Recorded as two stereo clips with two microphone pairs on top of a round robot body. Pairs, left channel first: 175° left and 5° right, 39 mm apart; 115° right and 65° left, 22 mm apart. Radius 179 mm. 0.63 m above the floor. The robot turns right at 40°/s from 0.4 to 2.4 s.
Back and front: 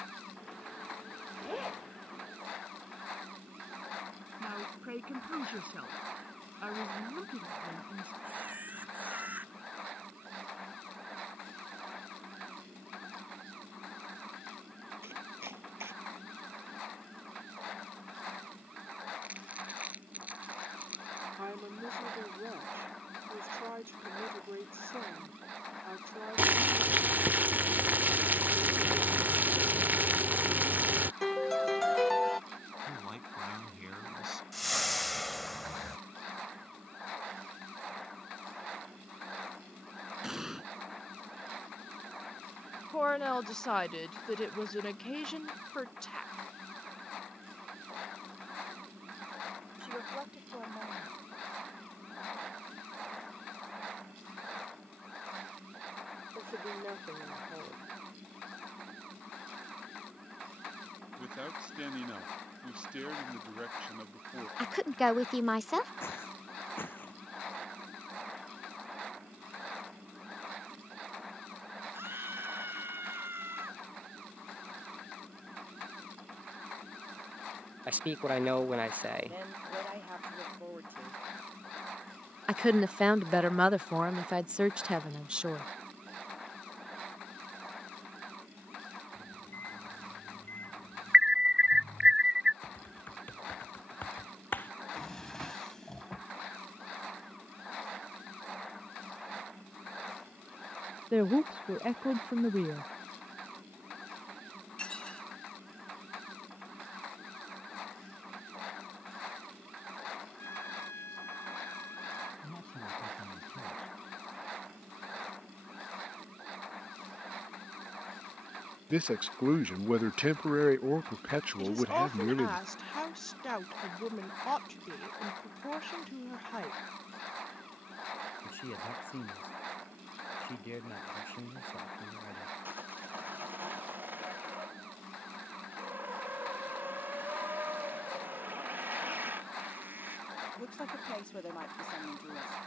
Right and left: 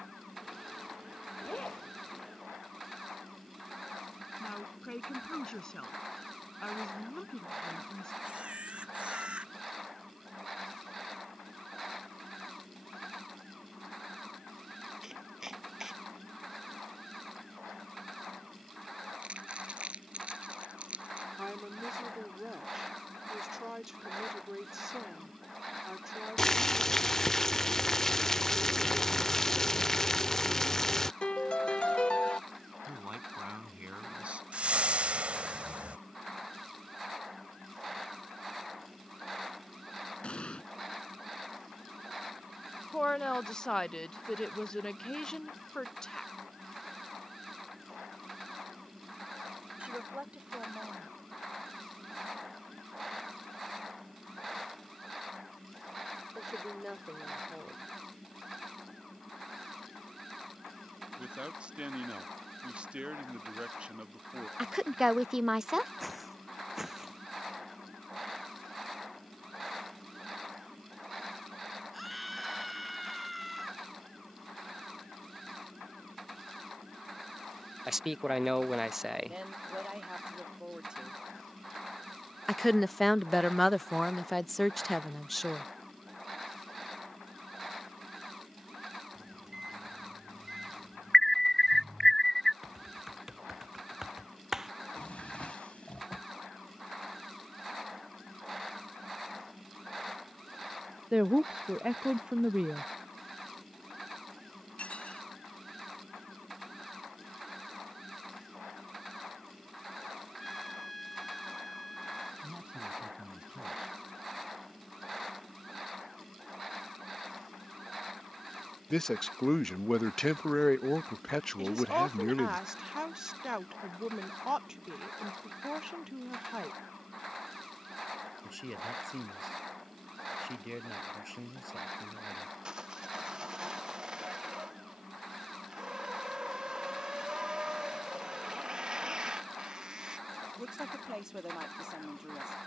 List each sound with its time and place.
1.4 s a zipper: 95° right; by 1.9 s 75° right
4.4 s a woman speaking: 55° right
8.2 s a camera shutter: 40° left
15.0 s chopping: 5° right
19.2 s crumpling: 45° left
21.4 s a woman speaking: 5° right
26.4 s boiling: 50° right
31.2 s a piano: 100° right
32.9 s a man speaking: 75° left
34.5 s a whoosh: 85° left
40.2 s an explosion: 85° right
42.9 s a woman speaking: 125° right
49.8 s a woman speaking: 60° left
56.4 s a woman speaking: 10° right
61.2 s a man speaking: 55° left
64.6 s a woman speaking: 80° left
66.0 s footsteps: 155° left; by 67.2 s 130° left
71.9 s a scream: 25° right
77.9 s a man speaking: 5° left
79.3 s a woman speaking: 20° left
82.5 s a woman speaking: 25° right
89.2 s a microwave: 135° left
91.1 s an alarm: 55° right
92.6 s typing on a keyboard: 135° left
94.8 s a drawer: 110° right
101.1 s a woman speaking: 45° left
104.8 s dishes clattering: 120° right
110.4 s a trumpet: 160° left
112.4 s a man speaking: 105° left
118.9 s a man speaking: 50° right
121.6 s a woman speaking: 100° left
128.4 s a man speaking: 145° left
132.7 s sawing: 20° left
140.6 s a woman speaking: 115° left